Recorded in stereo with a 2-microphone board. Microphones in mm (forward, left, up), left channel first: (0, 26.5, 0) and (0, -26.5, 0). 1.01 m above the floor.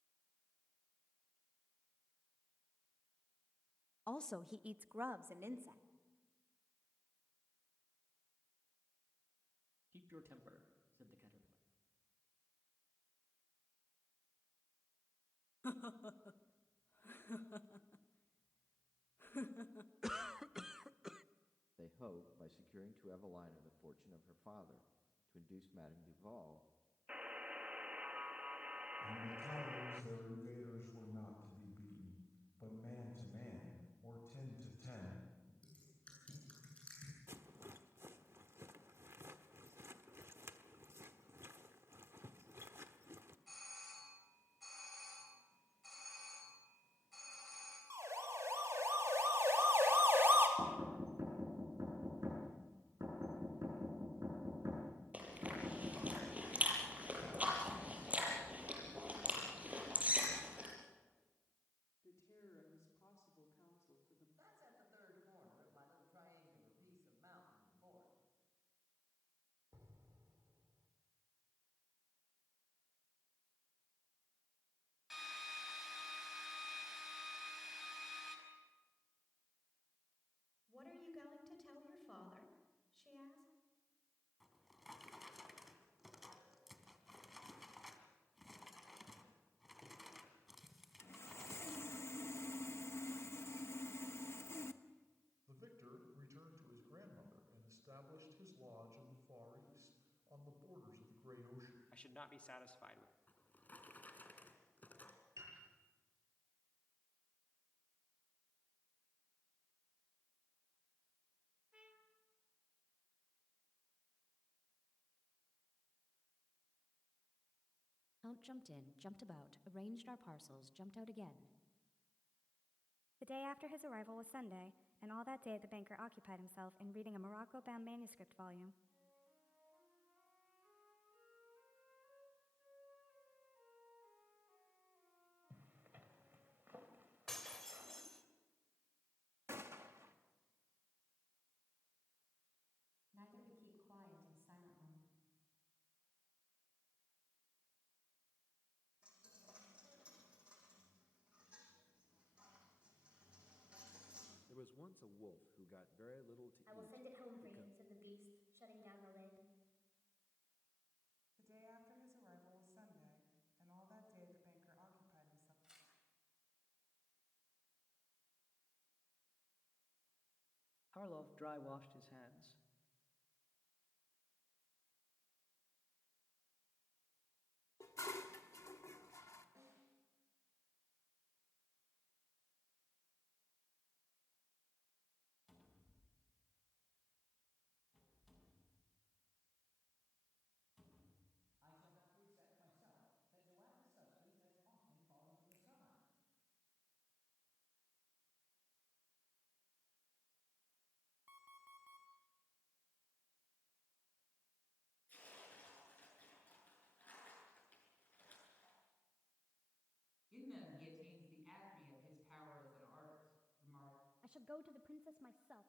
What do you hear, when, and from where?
4.1 s a woman speaking: 30° left (ahead or behind), 0.6 m; by 5.8 s 60° right (ahead or behind), 1.7 m
9.9 s a man speaking: 55° right (ahead or behind), 2.0 m
15.6 s laughter: 45° left (ahead or behind), 1.1 m
20.0 s a cough: 10° right (ahead or behind), 0.6 m
21.8 s a man speaking: 10° right (ahead or behind), 1.0 m
27.1 s a buzzer: 25° right (ahead or behind), 1.4 m
29.0 s a man speaking: 55° left (ahead or behind), 5 m
35.6 s typing on a keyboard: 25° left (ahead or behind), 9 m
37.3 s a rattle: 55° right (ahead or behind), 1.1 m
43.5 s a doorbell: centre (ahead or behind), 7.5 m
47.9 s a siren: 70° right (ahead or behind), 3.5 m; by 50.5 s 50° right (ahead or behind), 3 m
50.6 s knocking: 70° right (ahead or behind), 9 m
55.1 s chewing: 25° right (ahead or behind), 6.5 m
62.0 s a woman speaking: 75° left (ahead or behind), 3 m
64.4 s a woman speaking: 80° right, 7 m
69.7 s an explosion: 80° right, 1.7 m
75.1 s a drill: 5° right (ahead or behind), 5.5 m
80.7 s a woman speaking: 5° left (ahead or behind), 5 m
84.4 s a drawer: 5° right (ahead or behind), 2.5 m
91.0 s sawing: 55° left (ahead or behind), 1.0 m
95.5 s a man speaking: 85° right, 4.5 m
101.9 s a man speaking: 25° left (ahead or behind), 1.7 m
103.3 s a drawer: 35° left (ahead or behind), 2.5 m
105.4 s a piano: 80° right, 9.5 m
111.7 s a trumpet: 20° right (ahead or behind), 3 m
118.2 s a woman speaking: 5° right (ahead or behind), 0.9 m
123.2 s a woman speaking: 30° right (ahead or behind), 0.7 m
128.9 s a flute: 10° right (ahead or behind), 8 m
135.5 s a zipper: 40° right (ahead or behind), 3 m
137.3 s breaking glass: 10° left (ahead or behind), 2.5 m
139.5 s a gunshot: 60° right (ahead or behind), 1.5 m
143.1 s a woman speaking: 45° right (ahead or behind), 7 m
149.0 s a dropped coin: 20° right (ahead or behind), 8.5 m
154.5 s a man speaking: 35° left (ahead or behind), 0.9 m
156.7 s a woman speaking: 55° right (ahead or behind), 5 m
161.4 s a woman speaking: 65° right (ahead or behind), 5 m
165.6 s tearing paper: 15° right (ahead or behind), 6.5 m
170.9 s a man speaking: 20° left (ahead or behind), 1.5 m
177.8 s dishes clattering: 80° left, 1.5 m
179.6 s a snare drum: 70° right (ahead or behind), 9 m
185.5 s a cupboard door: centre (ahead or behind), 8 m
191.6 s a man speaking: 65° right (ahead or behind), 6 m
195.5 s a finger snap: 85° right, 7 m
201.3 s an alarm clock: 40° right (ahead or behind), 4 m
205.1 s tearing paper: 35° left (ahead or behind), 9 m
210.3 s a woman speaking: 5° right (ahead or behind), 9.5 m
214.2 s a woman speaking: 25° right (ahead or behind), 0.8 m